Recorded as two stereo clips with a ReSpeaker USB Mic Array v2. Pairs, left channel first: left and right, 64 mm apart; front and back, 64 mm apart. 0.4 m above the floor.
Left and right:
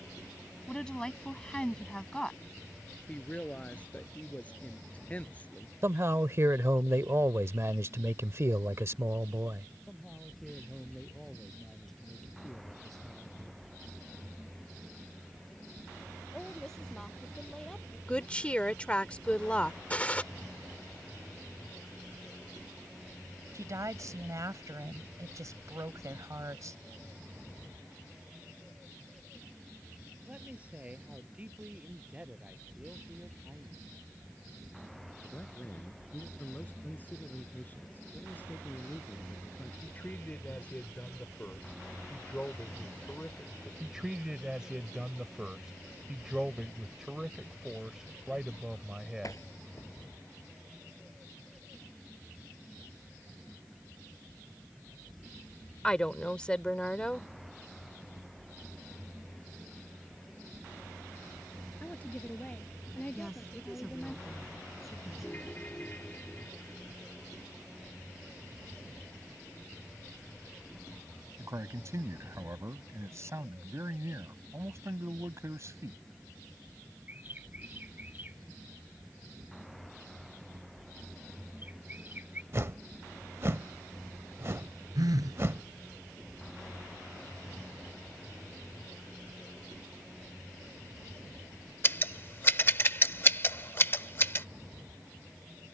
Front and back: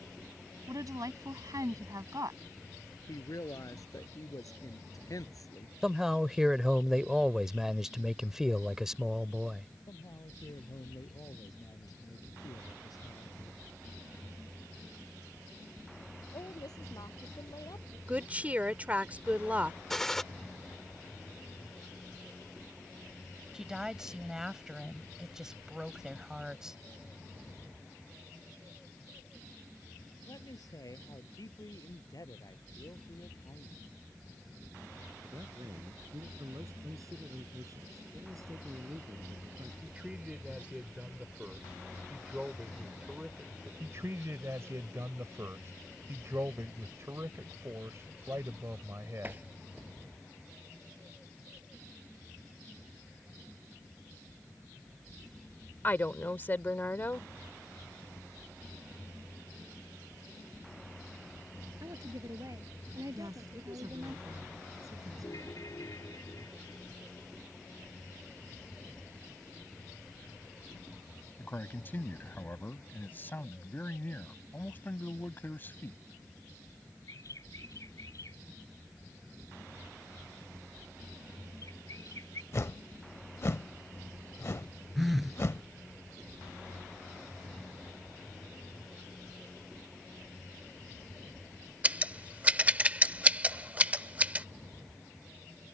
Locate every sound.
0.7 s a woman speaking: 170° left
3.1 s a woman speaking: 25° left
5.8 s a man speaking: 100° right
9.9 s a man speaking: 5° left
16.3 s a woman speaking: 10° left
18.1 s a woman speaking: 145° left
19.9 s a gunshot: 75° left
23.5 s a woman speaking: 100° right
30.3 s a man speaking: 20° right
35.2 s a man speaking: 150° left
39.8 s a man speaking: 125° left
43.8 s a man speaking: 165° right
49.2 s a door slam: 120° left
55.8 s a woman speaking: 30° left
61.8 s a woman speaking: 160° left
63.1 s a woman speaking: 175° right
65.2 s a ringtone: 30° left
71.4 s a man speaking: 55° right
77.1 s a bird: 30° right
82.5 s a whoosh: 45° right
85.0 s a phone buzzing: 90° right
91.8 s scissors: 125° left